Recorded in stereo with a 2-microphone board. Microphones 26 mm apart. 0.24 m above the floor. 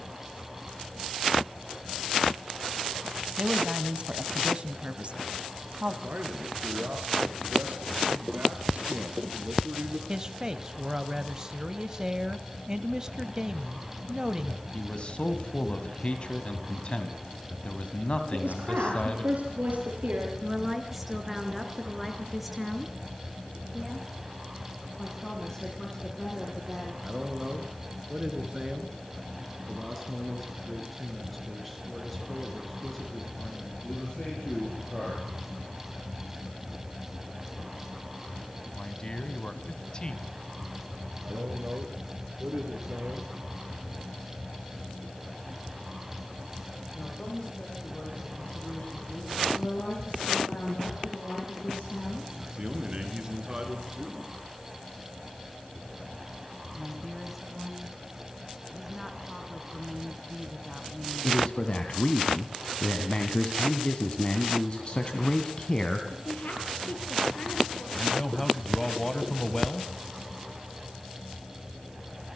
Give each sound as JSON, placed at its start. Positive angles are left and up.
{"t": 3.4, "sound": "a woman speaking", "side_deg": -45, "distance_m": 1.6}
{"t": 6.0, "sound": "a man speaking", "side_deg": -65, "distance_m": 3.5}
{"t": 10.1, "sound": "a man speaking", "side_deg": -25, "distance_m": 1.1}
{"t": 14.7, "sound": "a man speaking", "side_deg": 40, "distance_m": 1.9}
{"t": 18.3, "sound": "a woman speaking", "side_deg": -65, "distance_m": 5.5}
{"t": 20.4, "sound": "a woman speaking", "side_deg": 0, "distance_m": 3.5}
{"t": 25.0, "sound": "a woman speaking", "side_deg": 20, "distance_m": 7.5}
{"t": 27.0, "sound": "a man speaking", "side_deg": -25, "distance_m": 3.0}
{"t": 29.7, "sound": "a man speaking", "side_deg": 5, "distance_m": 3.5}
{"t": 33.8, "sound": "a man speaking", "side_deg": 20, "distance_m": 6.5}
{"t": 38.7, "sound": "a man speaking", "side_deg": 35, "distance_m": 1.4}
{"t": 41.2, "sound": "a man speaking", "side_deg": -70, "distance_m": 4.0}
{"t": 46.9, "sound": "a man speaking", "side_deg": 50, "distance_m": 8.5}
{"t": 49.5, "sound": "a woman speaking", "side_deg": 80, "distance_m": 7.5}
{"t": 52.4, "sound": "a man speaking", "side_deg": -25, "distance_m": 4.0}
{"t": 56.7, "sound": "a woman speaking", "side_deg": -5, "distance_m": 3.0}
{"t": 61.2, "sound": "a man speaking", "side_deg": 35, "distance_m": 1.6}
{"t": 66.1, "sound": "a woman speaking", "side_deg": 75, "distance_m": 5.5}
{"t": 68.0, "sound": "a man speaking", "side_deg": 20, "distance_m": 1.7}